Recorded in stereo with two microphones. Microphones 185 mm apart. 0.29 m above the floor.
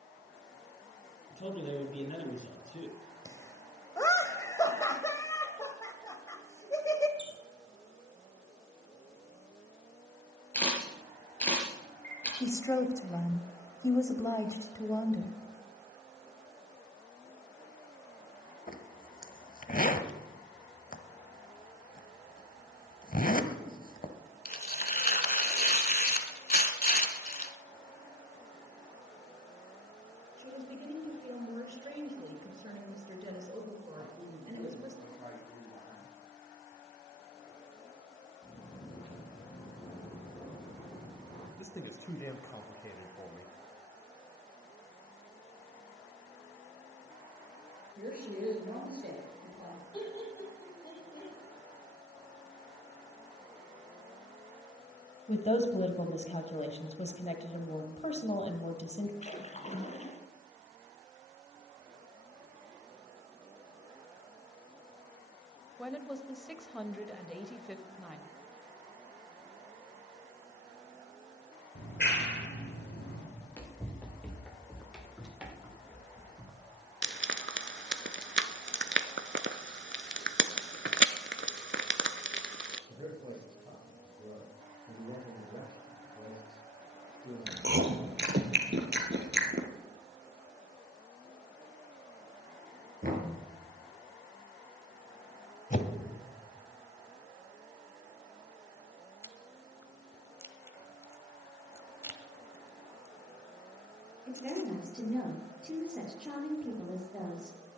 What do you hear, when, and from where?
1.3 s a man speaking: 45° left (ahead or behind), 4 m
3.2 s laughter: 15° left (ahead or behind), 1.5 m
7.2 s a squeak: 65° right (ahead or behind), 3 m
10.5 s a camera shutter: 10° left (ahead or behind), 5 m
12.4 s a woman speaking: 15° left (ahead or behind), 1.2 m
18.7 s a zipper: 50° left (ahead or behind), 1.0 m
24.4 s tearing paper: 55° left (ahead or behind), 1.2 m
30.4 s a woman speaking: 30° right (ahead or behind), 4 m
34.0 s a man speaking: 30° right (ahead or behind), 6 m
38.4 s snoring: 25° left (ahead or behind), 7 m
41.6 s a man speaking: 15° left (ahead or behind), 0.9 m
48.0 s a woman speaking: 55° right (ahead or behind), 5 m
49.9 s laughter: 25° left (ahead or behind), 10 m
55.3 s a woman speaking: 40° left (ahead or behind), 1.6 m
59.2 s a splash: 40° left (ahead or behind), 1.8 m
65.8 s a woman speaking: centre (ahead or behind), 1.0 m
71.8 s a clap: 70° left (ahead or behind), 4.5 m
73.3 s running footsteps: 15° left (ahead or behind), 4 m; by 76.6 s 15° right (ahead or behind), 4 m
77.0 s frying: 85° right, 0.7 m
82.9 s a man speaking: 25° right (ahead or behind), 5.5 m
87.5 s chewing: 65° right (ahead or behind), 1.9 m
93.0 s knocking: 50° right (ahead or behind), 3 m
95.7 s a whoosh: 45° left (ahead or behind), 2 m
99.2 s chewing: 15° right (ahead or behind), 1.2 m
104.3 s a woman speaking: 5° right (ahead or behind), 6 m